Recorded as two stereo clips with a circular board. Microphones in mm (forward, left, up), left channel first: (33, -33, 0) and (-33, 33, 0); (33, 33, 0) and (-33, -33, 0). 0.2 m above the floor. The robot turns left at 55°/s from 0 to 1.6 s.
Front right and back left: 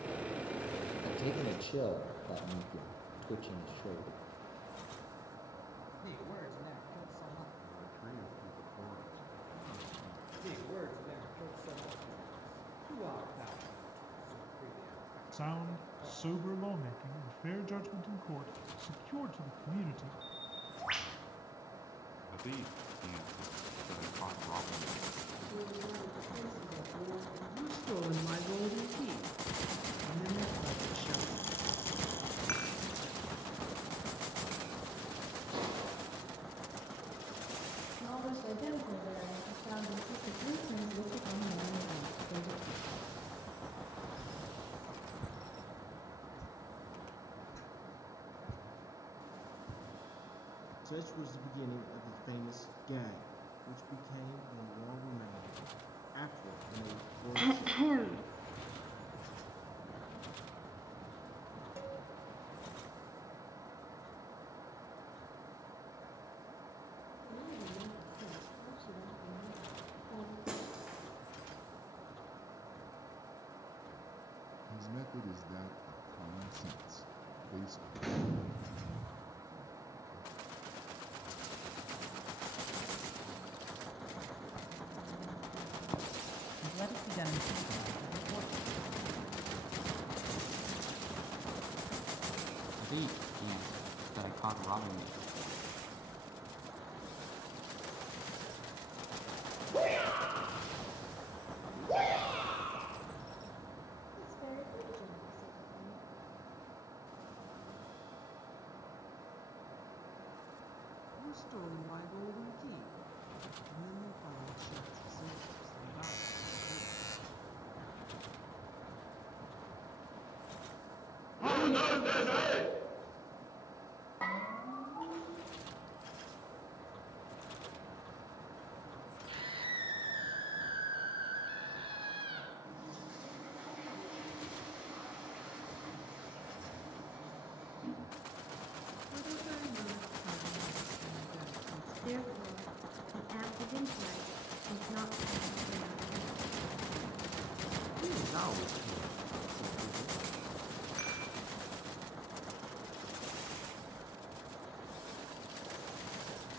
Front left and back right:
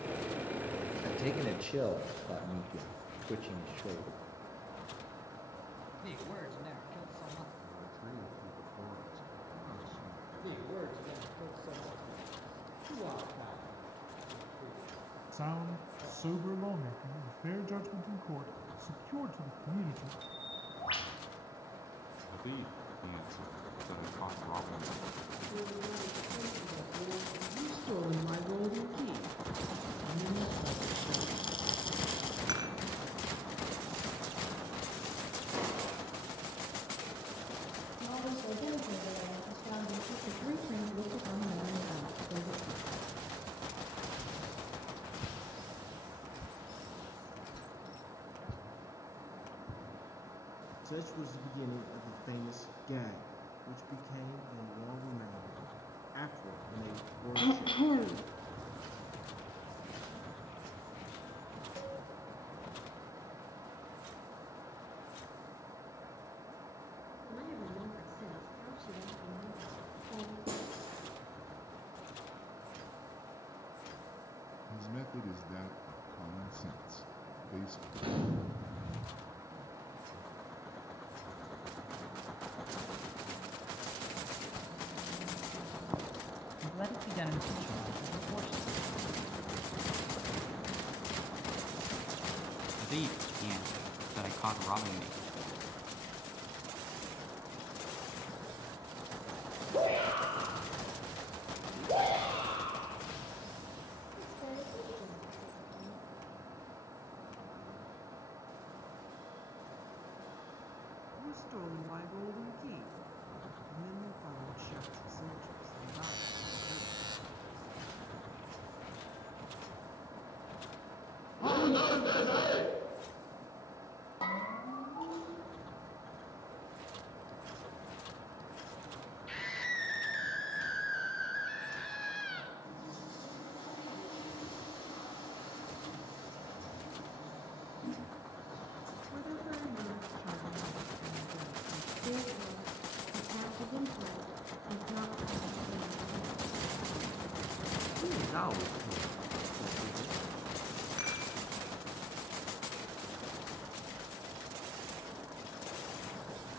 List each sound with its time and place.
1.0 s a man speaking: 30° right, 3 m; by 4.2 s 60° right, 3 m
6.0 s a man speaking: 35° right, 1.9 m
7.6 s a man speaking: 110° right, 2.5 m
10.4 s a man speaking: 165° right, 4.5 m
15.3 s a man speaking: 125° right, 1.1 m
20.2 s a bird: 50° left, 2 m
22.3 s a man speaking: 10° left, 1.8 m
25.4 s a woman speaking: 175° left, 7 m
27.5 s a woman speaking: 130° right, 3.5 m
30.4 s a pop: 20° left, 0.8 m
32.5 s dishes clattering: 105° right, 1.4 m
35.5 s a gunshot: 165° left, 7.5 m
38.0 s a woman speaking: 30° left, 7.5 m
40.2 s a woman speaking: 85° right, 3 m
44.2 s a whoosh: 10° left, 2.0 m
50.9 s a man speaking: 5° right, 2 m
57.4 s throat clearing: 55° left, 1.2 m
61.8 s a cowbell: 175° right, 1.8 m
67.3 s a woman speaking: 55° right, 4 m
70.5 s breaking glass: 145° right, 8.5 m
74.7 s a man speaking: 120° left, 1.4 m
77.9 s a gunshot: 135° right, 3.5 m
84.6 s writing: 95° right, 1.7 m
86.6 s a man speaking: 20° right, 1.2 m
92.8 s a man speaking: 130° left, 1.7 m
99.7 s a shout: 145° right, 4.5 m
104.2 s a woman speaking: straight ahead, 6 m
111.1 s a woman speaking: 80° right, 1.8 m
116.0 s a buzzer: 100° right, 1.9 m
121.4 s a shout: 35° left, 2.5 m
124.2 s a bell: 25° left, 8 m
129.3 s a scream: 130° left, 4 m
132.6 s a toilet flushing: 55° left, 8.5 m
139.1 s a woman speaking: 170° right, 3 m
142.1 s a woman speaking: 155° right, 3.5 m
148.0 s a woman speaking: 110° left, 1.9 m
151.0 s dishes clattering: 95° right, 5 m